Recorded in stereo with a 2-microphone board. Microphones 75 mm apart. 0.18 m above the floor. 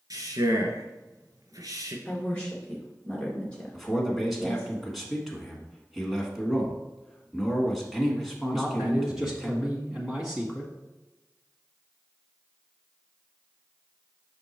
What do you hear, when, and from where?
0.1 s a man speaking: 60° right (ahead or behind), 2.5 m
2.0 s a woman speaking: 20° left (ahead or behind), 2.5 m
3.7 s a man speaking: centre (ahead or behind), 1.5 m
8.5 s a man speaking: 5° right (ahead or behind), 1.6 m